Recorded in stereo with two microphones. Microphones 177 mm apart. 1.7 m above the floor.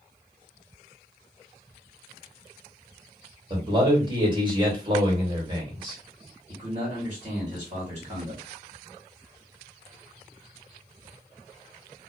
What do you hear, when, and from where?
3.5 s a man speaking: 30° right (ahead or behind), 1.6 m
6.5 s a man speaking: 35° right (ahead or behind), 1.6 m